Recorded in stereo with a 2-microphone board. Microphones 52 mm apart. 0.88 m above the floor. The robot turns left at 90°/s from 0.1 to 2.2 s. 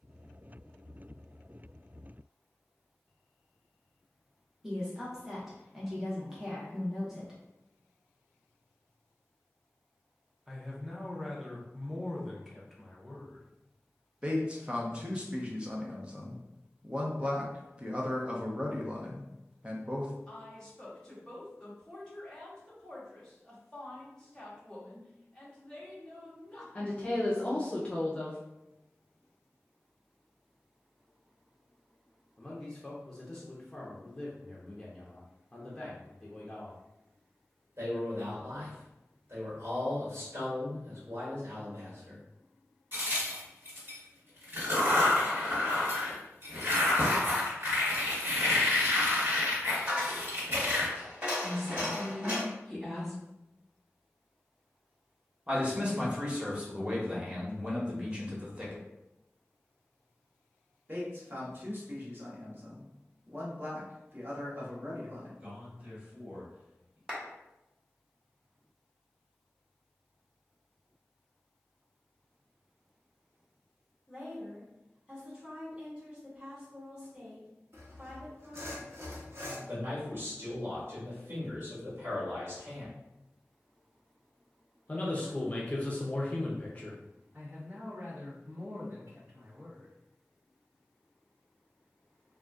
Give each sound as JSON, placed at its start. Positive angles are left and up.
{"t": 4.6, "sound": "a woman speaking", "side_deg": -5, "distance_m": 0.8}
{"t": 10.5, "sound": "a man speaking", "side_deg": 0, "distance_m": 0.7}
{"t": 14.2, "sound": "a man speaking", "side_deg": -20, "distance_m": 0.7}
{"t": 20.3, "sound": "a woman speaking", "side_deg": 15, "distance_m": 1.1}
{"t": 26.8, "sound": "a woman speaking", "side_deg": 25, "distance_m": 0.5}
{"t": 32.4, "sound": "a man speaking", "side_deg": 10, "distance_m": 0.6}
{"t": 37.8, "sound": "a man speaking", "side_deg": -55, "distance_m": 1.4}
{"t": 42.9, "sound": "a crack", "side_deg": -50, "distance_m": 1.2}
{"t": 49.9, "sound": "a dropped coin", "side_deg": -30, "distance_m": 1.5}
{"t": 51.4, "sound": "a woman speaking", "side_deg": -5, "distance_m": 1.4}
{"t": 55.5, "sound": "a man speaking", "side_deg": -20, "distance_m": 0.8}
{"t": 60.9, "sound": "a man speaking", "side_deg": -45, "distance_m": 1.0}
{"t": 65.4, "sound": "a man speaking", "side_deg": -25, "distance_m": 1.5}
{"t": 67.1, "sound": "a clap", "side_deg": -5, "distance_m": 0.8}
{"t": 74.1, "sound": "a woman speaking", "side_deg": -15, "distance_m": 1.7}
{"t": 77.7, "sound": "sawing", "side_deg": -55, "distance_m": 0.6}
{"t": 79.7, "sound": "a man speaking", "side_deg": -50, "distance_m": 1.4}
{"t": 84.9, "sound": "a man speaking", "side_deg": 30, "distance_m": 0.6}
{"t": 87.3, "sound": "a man speaking", "side_deg": -35, "distance_m": 0.8}